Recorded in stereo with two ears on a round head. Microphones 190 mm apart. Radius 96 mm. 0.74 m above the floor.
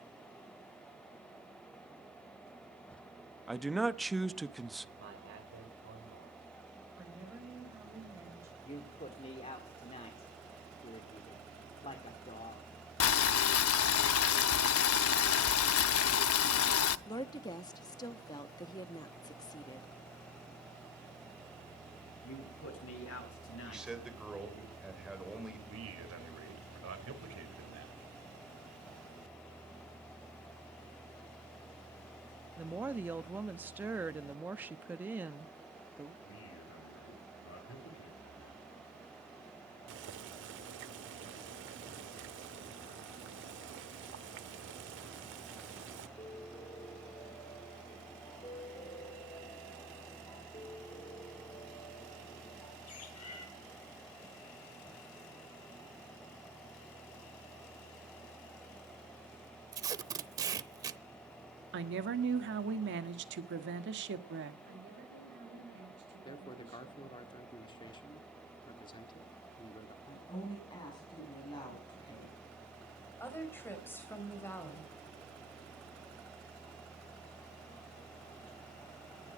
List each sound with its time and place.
3.5 s a man speaking: centre (ahead or behind), 0.7 m
5.0 s a man speaking: 65° right (ahead or behind), 3.5 m
7.0 s a woman speaking: 15° right (ahead or behind), 4 m
8.7 s a man speaking: 30° left (ahead or behind), 2 m
13.0 s boiling: 80° left, 0.7 m
17.1 s a woman speaking: 20° left (ahead or behind), 0.8 m
22.2 s a man speaking: 70° left (ahead or behind), 9.5 m
23.7 s a man speaking: 5° right (ahead or behind), 4 m
25.7 s a man speaking: 70° right (ahead or behind), 4 m
32.6 s a woman speaking: 10° right (ahead or behind), 0.7 m
36.2 s a man speaking: 65° left (ahead or behind), 8 m
39.9 s boiling: 55° right (ahead or behind), 1.3 m
46.2 s a piano: 20° left (ahead or behind), 2.5 m
52.9 s a bird: 75° left (ahead or behind), 5.5 m
59.7 s tape being pulled: 15° right (ahead or behind), 0.8 m
61.7 s a woman speaking: 60° right (ahead or behind), 1.4 m
64.7 s a woman speaking: 60° right (ahead or behind), 4 m
66.2 s a man speaking: 20° left (ahead or behind), 1.5 m
70.0 s a woman speaking: 25° left (ahead or behind), 6.5 m
73.2 s a woman speaking: 10° left (ahead or behind), 3.5 m